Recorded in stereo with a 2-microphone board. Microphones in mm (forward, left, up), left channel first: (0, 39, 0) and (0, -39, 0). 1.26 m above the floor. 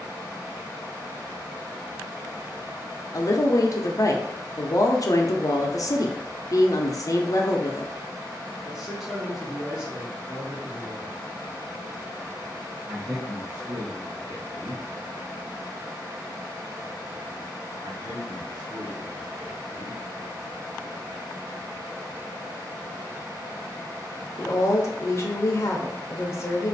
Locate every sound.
3.1 s a woman speaking: 45° left (ahead or behind), 0.6 m
8.7 s a man speaking: 5° right (ahead or behind), 2 m
12.9 s a man speaking: 60° right (ahead or behind), 0.9 m
17.8 s a man speaking: 75° right (ahead or behind), 1.3 m
24.4 s a woman speaking: 35° left (ahead or behind), 0.6 m